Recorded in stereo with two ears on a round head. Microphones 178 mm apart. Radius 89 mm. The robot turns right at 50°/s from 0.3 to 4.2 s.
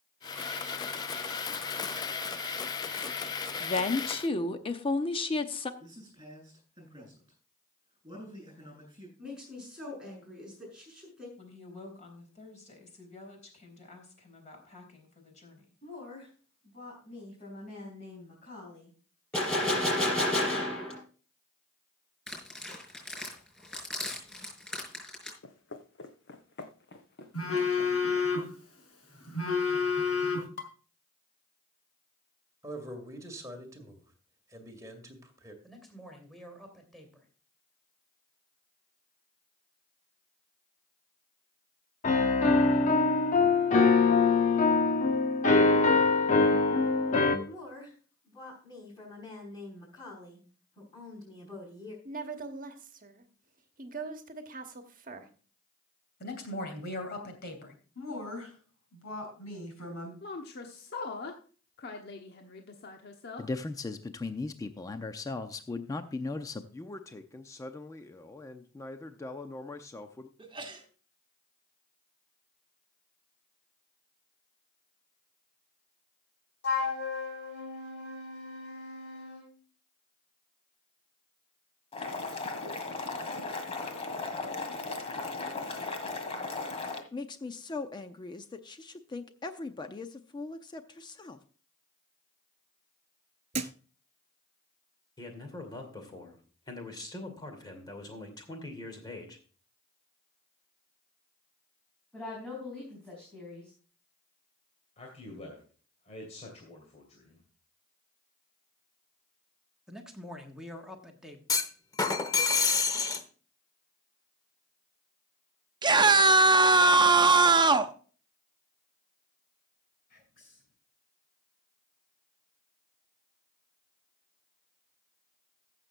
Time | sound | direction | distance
3.6 | a woman speaking | 95° left | 0.9 m
5.8 | a man speaking | 20° right (ahead or behind) | 8.5 m
9.2 | a woman speaking | 5° right (ahead or behind) | 6.5 m
11.4 | a woman speaking | 35° left (ahead or behind) | 4 m
15.8 | a woman speaking | 40° left (ahead or behind) | 4 m
19.3 | a gunshot | 5° left (ahead or behind) | 5.5 m
22.3 | tearing paper | 5° left (ahead or behind) | 5.5 m
25.4 | footsteps | 70° left (ahead or behind) | 1.6 m
27.3 | a phone buzzing | 80° left | 4.5 m
30.6 | dishes clattering | 35° left (ahead or behind) | 1.8 m
32.6 | a man speaking | 15° right (ahead or behind) | 2 m
35.6 | a man speaking | centre (ahead or behind) | 2.5 m
42.0 | a piano | 40° left (ahead or behind) | 1.2 m
47.5 | a woman speaking | 20° left (ahead or behind) | 5 m
52.0 | a woman speaking | 45° right (ahead or behind) | 1.2 m
56.2 | a man speaking | 55° left (ahead or behind) | 3 m
58.0 | a woman speaking | 80° left | 5.5 m
60.2 | a woman speaking | 55° left (ahead or behind) | 1.2 m
63.4 | a man speaking | 15° left (ahead or behind) | 0.5 m
66.7 | a man speaking | 15° left (ahead or behind) | 0.6 m
70.4 | a sneeze | 25° right (ahead or behind) | 1.7 m
76.6 | a flute | 60° left (ahead or behind) | 7 m
81.9 | boiling | 30° left (ahead or behind) | 1.6 m
87.1 | a woman speaking | 20° left (ahead or behind) | 0.6 m
93.5 | a thud | 35° right (ahead or behind) | 0.7 m
95.2 | a man speaking | 20° left (ahead or behind) | 2.5 m
102.1 | a woman speaking | 5° left (ahead or behind) | 4 m
105.0 | a man speaking | 35° left (ahead or behind) | 2.5 m
109.9 | a man speaking | 5° right (ahead or behind) | 1.4 m
111.5 | a clunk | 20° left (ahead or behind) | 0.9 m
115.8 | a scream | 25° right (ahead or behind) | 0.6 m
120.1 | whispering | 50° left (ahead or behind) | 7 m